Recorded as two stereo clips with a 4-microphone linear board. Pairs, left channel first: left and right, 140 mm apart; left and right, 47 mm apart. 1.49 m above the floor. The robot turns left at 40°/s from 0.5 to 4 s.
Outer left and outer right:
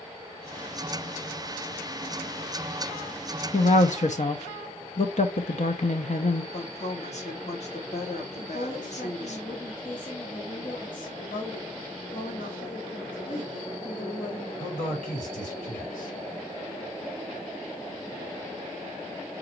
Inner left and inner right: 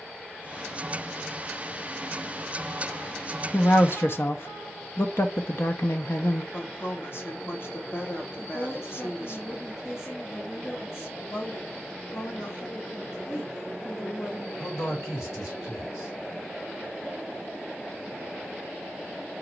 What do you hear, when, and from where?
3.5 s a woman speaking: 55° left (ahead or behind), 0.7 m
6.5 s a woman speaking: 55° left (ahead or behind), 1.1 m
8.4 s a woman speaking: 75° left (ahead or behind), 1.4 m
14.6 s a man speaking: 75° left (ahead or behind), 3 m